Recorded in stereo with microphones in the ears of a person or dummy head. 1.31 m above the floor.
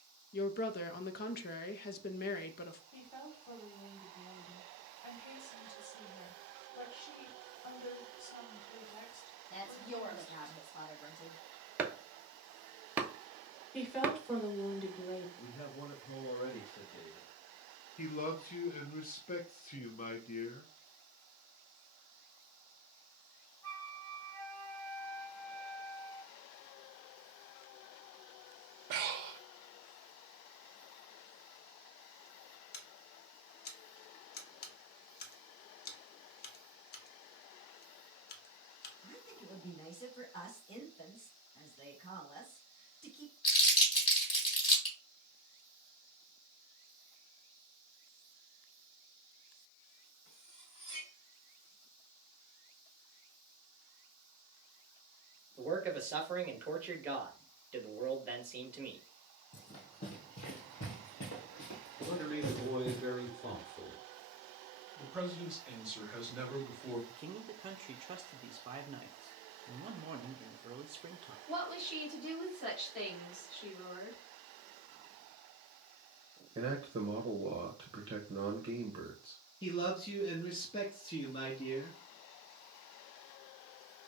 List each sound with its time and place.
0.3 s a woman speaking: 45° left (ahead or behind), 0.5 m
2.9 s a woman speaking: 15° left (ahead or behind), 1.4 m
9.5 s a woman speaking: 30° left (ahead or behind), 1.6 m
11.8 s chopping: 10° right (ahead or behind), 0.6 m
13.7 s a woman speaking: centre (ahead or behind), 2.5 m
15.4 s a man speaking: 60° left (ahead or behind), 0.7 m
18.0 s a man speaking: 35° left (ahead or behind), 0.6 m
23.6 s a flute: 10° left (ahead or behind), 0.9 m
28.9 s breathing: 45° right (ahead or behind), 0.6 m
32.7 s scissors: 45° left (ahead or behind), 0.8 m
39.0 s a woman speaking: 20° left (ahead or behind), 2 m
43.4 s crumpling: 25° left (ahead or behind), 1.8 m
50.2 s cutlery clinking: 45° left (ahead or behind), 1.7 m
55.6 s a man speaking: 15° right (ahead or behind), 1.4 m
59.5 s running footsteps: 30° left (ahead or behind), 1.7 m; by 63.0 s 25° left (ahead or behind), 1.9 m
62.0 s a man speaking: centre (ahead or behind), 1.8 m
65.0 s a man speaking: 5° right (ahead or behind), 1.3 m
67.1 s a man speaking: 30° right (ahead or behind), 0.5 m
71.5 s a woman speaking: 5° right (ahead or behind), 2.5 m
76.5 s a man speaking: 25° right (ahead or behind), 0.8 m
79.6 s a man speaking: 20° left (ahead or behind), 0.8 m